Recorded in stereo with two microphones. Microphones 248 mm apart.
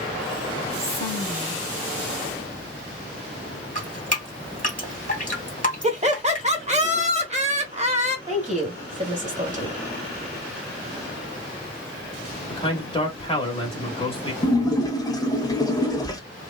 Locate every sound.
0.8 s a woman speaking: 10° left (ahead or behind), 1.7 m
3.8 s dripping: 35° left (ahead or behind), 1.5 m
5.8 s laughter: 25° right (ahead or behind), 1.1 m
8.3 s a woman speaking: 30° right (ahead or behind), 1.7 m
12.5 s a man speaking: 20° left (ahead or behind), 1.2 m
14.4 s a splash: 15° left (ahead or behind), 0.6 m